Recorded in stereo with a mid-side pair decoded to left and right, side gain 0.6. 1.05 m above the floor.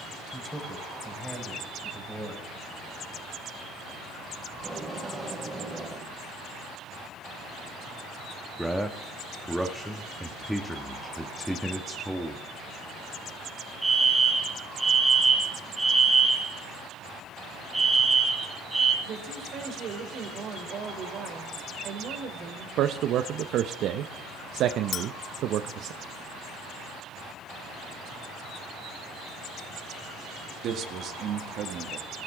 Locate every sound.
0.3 s a man speaking: 5° right, 4.5 m
4.5 s tape being pulled: 5° right, 6 m
8.6 s a man speaking: straight ahead, 1.4 m
13.8 s a fire alarm: 5° right, 6 m
19.1 s a woman speaking: 50° right, 3.5 m
22.8 s a man speaking: 60° right, 0.7 m
24.9 s a clink: 50° left, 0.8 m
30.6 s a man speaking: 55° right, 1.9 m